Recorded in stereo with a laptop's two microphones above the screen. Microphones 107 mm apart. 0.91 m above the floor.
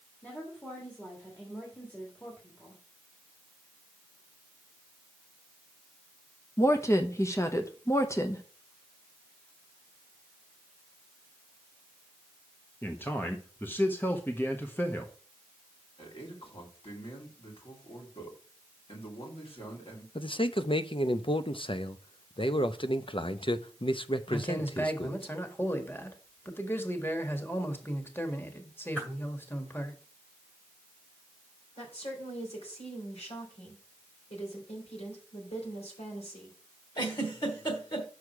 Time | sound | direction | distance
0.2 | a woman speaking | 15° left (ahead or behind) | 1.7 m
6.6 | a woman speaking | 30° left (ahead or behind) | 0.7 m
12.8 | a man speaking | 20° left (ahead or behind) | 0.8 m
16.0 | a man speaking | 60° left (ahead or behind) | 3 m
20.1 | a man speaking | 55° left (ahead or behind) | 0.5 m
24.3 | a man speaking | 20° left (ahead or behind) | 1.7 m
28.9 | a whoosh | 15° left (ahead or behind) | 2 m
31.8 | a woman speaking | 80° left | 3 m
37.0 | a giggle | 45° left (ahead or behind) | 2.5 m